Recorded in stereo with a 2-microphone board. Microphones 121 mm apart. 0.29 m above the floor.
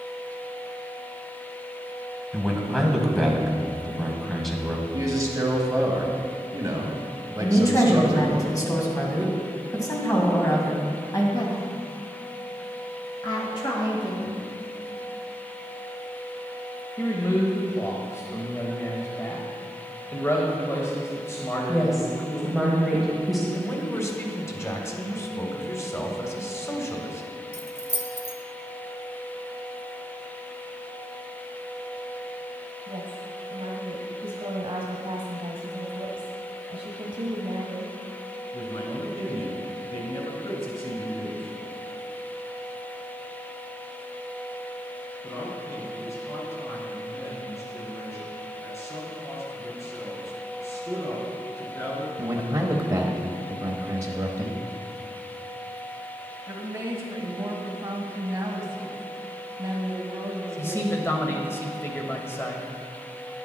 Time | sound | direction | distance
2.3 | a man speaking | centre (ahead or behind) | 1.8 m
4.9 | a man speaking | 30° right (ahead or behind) | 2.0 m
7.4 | a woman speaking | 30° left (ahead or behind) | 2 m
11.3 | a woman speaking | 40° left (ahead or behind) | 1.3 m
17.0 | a man speaking | 25° left (ahead or behind) | 1.2 m
21.7 | a woman speaking | centre (ahead or behind) | 1.7 m
23.5 | a man speaking | 25° left (ahead or behind) | 1.5 m
27.5 | keys jangling | 25° left (ahead or behind) | 1.0 m
32.9 | a woman speaking | 50° right (ahead or behind) | 1.4 m
38.5 | a man speaking | 50° left (ahead or behind) | 2.5 m
45.2 | a man speaking | 25° left (ahead or behind) | 4 m
52.2 | a man speaking | 25° right (ahead or behind) | 1.0 m
56.5 | a woman speaking | 25° right (ahead or behind) | 2 m
60.6 | a man speaking | 20° left (ahead or behind) | 1.2 m